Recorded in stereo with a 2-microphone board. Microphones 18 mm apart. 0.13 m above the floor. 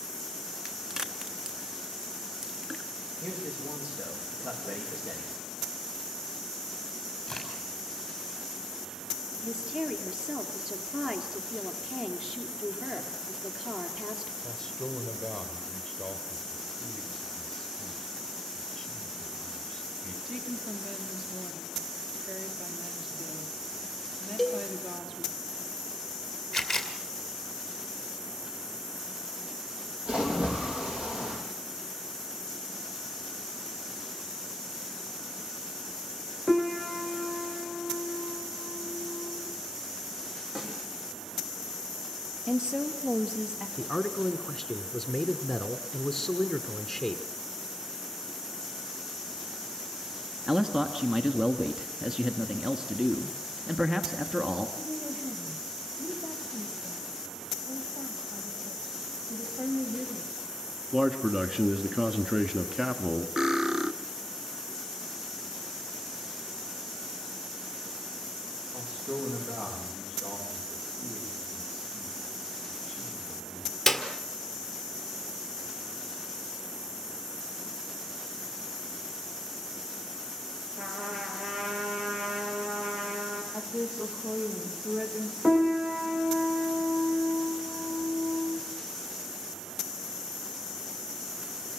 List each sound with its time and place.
0.7 s a crack: 25° right (ahead or behind), 1.2 m
3.2 s a man speaking: 45° right (ahead or behind), 7 m
7.3 s a crack: 15° left (ahead or behind), 7 m
9.4 s a woman speaking: 45° right (ahead or behind), 3 m
14.4 s a man speaking: 15° left (ahead or behind), 3 m
20.2 s a woman speaking: 10° right (ahead or behind), 2 m
24.4 s a cowbell: 5° right (ahead or behind), 1.7 m
26.5 s a camera shutter: 10° left (ahead or behind), 2.5 m
30.1 s a splash: 45° right (ahead or behind), 6 m
36.5 s a piano: 5° right (ahead or behind), 0.9 m
40.5 s a snare drum: 50° right (ahead or behind), 6 m
42.5 s a woman speaking: 30° right (ahead or behind), 2 m
43.8 s a man speaking: 10° left (ahead or behind), 1.1 m
50.5 s a man speaking: 25° right (ahead or behind), 1.2 m
54.8 s a woman speaking: 25° right (ahead or behind), 3 m
60.9 s a man speaking: 15° right (ahead or behind), 1.2 m
63.4 s cutlery clinking: 30° right (ahead or behind), 0.8 m
68.7 s a man speaking: 40° right (ahead or behind), 9 m
73.9 s a clap: 10° left (ahead or behind), 1.8 m
80.8 s a trumpet: 65° right (ahead or behind), 7 m
83.5 s a woman speaking: 60° right (ahead or behind), 9.5 m
85.4 s a piano: 30° right (ahead or behind), 4 m